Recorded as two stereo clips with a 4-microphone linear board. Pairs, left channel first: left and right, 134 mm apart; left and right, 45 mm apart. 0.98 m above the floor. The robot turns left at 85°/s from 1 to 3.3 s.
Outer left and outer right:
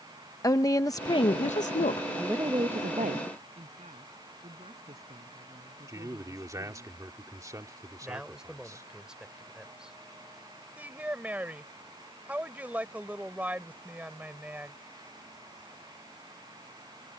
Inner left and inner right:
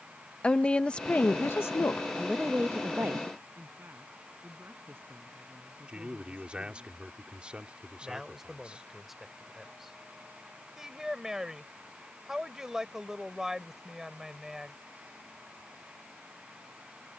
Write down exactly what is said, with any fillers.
Only in the spring, let us look a little way to the right. She knew that he was asking her to consent to the sacrifice. Now is the moment to inspect the lips. See here, Mary. How would you like a little ride with me on my nag?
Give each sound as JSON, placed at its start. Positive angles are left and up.
{"t": 0.4, "sound": "a woman speaking", "azimuth_deg": 150}
{"t": 2.2, "sound": "a woman speaking", "azimuth_deg": -10}
{"t": 3.6, "sound": "a woman speaking", "side_deg": -55}
{"t": 5.9, "sound": "a man speaking", "side_deg": -25}
{"t": 8.0, "sound": "a man speaking", "side_deg": -5}
{"t": 10.8, "sound": "a woman speaking", "side_deg": -10}